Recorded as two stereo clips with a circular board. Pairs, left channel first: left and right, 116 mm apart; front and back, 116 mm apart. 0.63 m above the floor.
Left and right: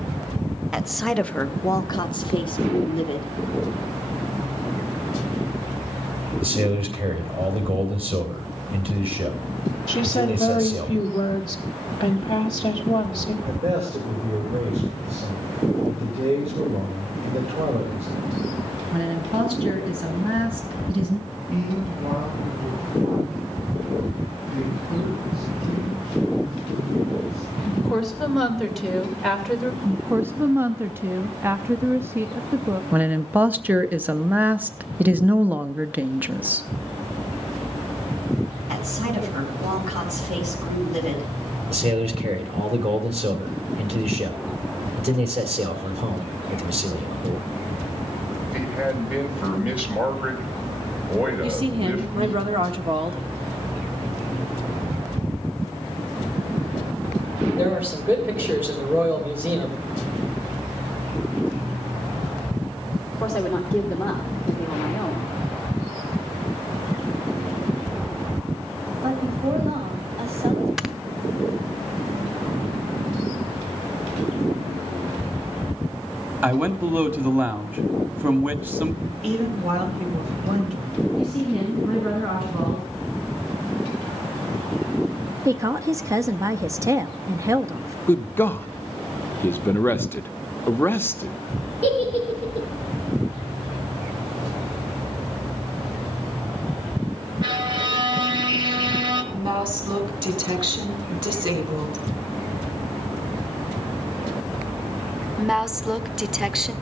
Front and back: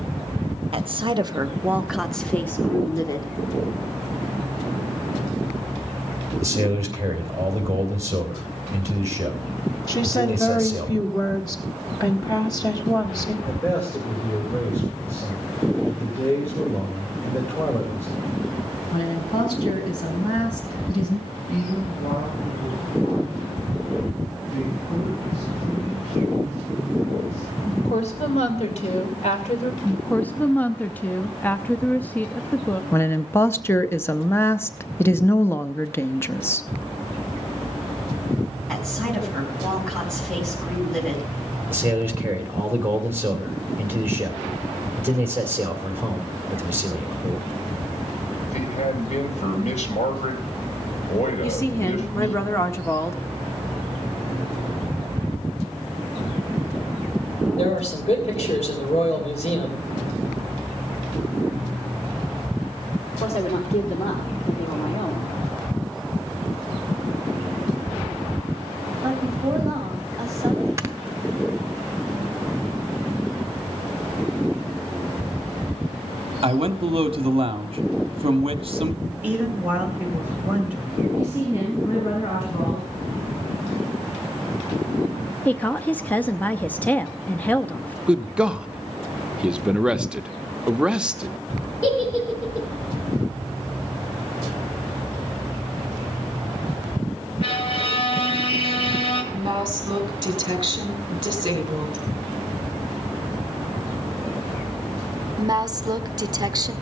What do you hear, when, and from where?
0.7 s a woman speaking: 170° right, 0.8 m; by 3.3 s 55° left, 1.3 m
6.4 s a man speaking: 120° right, 3 m
9.9 s a woman speaking: 45° left, 1.4 m
13.4 s a man speaking: 70° right, 3 m
18.9 s a woman speaking: 50° right, 5 m
21.3 s a man speaking: 45° right, 7.5 m
27.6 s a woman speaking: straight ahead, 2.5 m
29.8 s a woman speaking: 55° right, 0.5 m
32.9 s a woman speaking: 35° right, 0.6 m
38.7 s a woman speaking: 85° right, 5 m
41.7 s a man speaking: 110° right, 2.5 m
48.4 s a man speaking: 15° right, 3 m
51.4 s a woman speaking: 60° right, 1.3 m
57.6 s a man speaking: 20° right, 3.5 m
63.2 s a woman speaking: 10° left, 2 m
69.0 s a woman speaking: 120° right, 4 m
70.8 s snoring: 175° right, 0.7 m
76.4 s a man speaking: 160° right, 1.1 m
79.0 s a man speaking: 105° right, 3.5 m
81.2 s a woman speaking: 50° right, 6.5 m
85.5 s a woman speaking: 60° right, 0.7 m
88.1 s a man speaking: 115° left, 0.7 m
91.8 s a giggle: 60° right, 6.5 m
97.4 s a violin: 40° right, 1.2 m
99.3 s a woman speaking: 130° right, 3 m
105.4 s a woman speaking: 170° right, 0.7 m